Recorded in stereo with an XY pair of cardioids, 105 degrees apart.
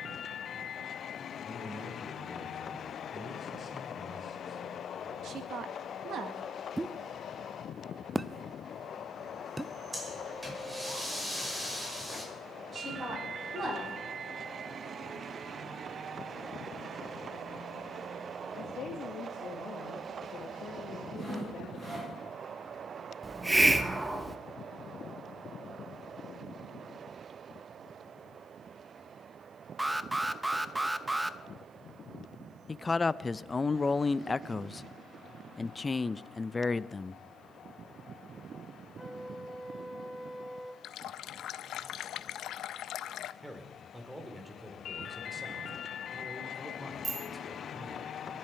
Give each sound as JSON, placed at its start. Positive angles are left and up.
{"t": 1.4, "sound": "a man speaking", "azimuth_deg": 25, "distance_m": 9.5}
{"t": 5.2, "sound": "a woman speaking", "azimuth_deg": -65, "distance_m": 1.7}
{"t": 6.8, "sound": "a pop", "azimuth_deg": -15, "distance_m": 0.6}
{"t": 9.9, "sound": "breathing", "azimuth_deg": -15, "distance_m": 6.0}
{"t": 12.7, "sound": "a woman speaking", "azimuth_deg": -40, "distance_m": 9.0}
{"t": 18.5, "sound": "a woman speaking", "azimuth_deg": 60, "distance_m": 1.9}
{"t": 21.1, "sound": "sawing", "azimuth_deg": -30, "distance_m": 7.5}
{"t": 23.2, "sound": "a hiss", "azimuth_deg": -20, "distance_m": 1.2}
{"t": 29.8, "sound": "an alarm", "azimuth_deg": -15, "distance_m": 0.8}
{"t": 32.7, "sound": "a man speaking", "azimuth_deg": 20, "distance_m": 0.5}
{"t": 39.0, "sound": "a flute", "azimuth_deg": -5, "distance_m": 2.5}
{"t": 40.8, "sound": "a running tap", "azimuth_deg": 65, "distance_m": 0.5}
{"t": 43.4, "sound": "a man speaking", "azimuth_deg": -10, "distance_m": 3.0}
{"t": 47.0, "sound": "a bicycle bell", "azimuth_deg": -40, "distance_m": 3.5}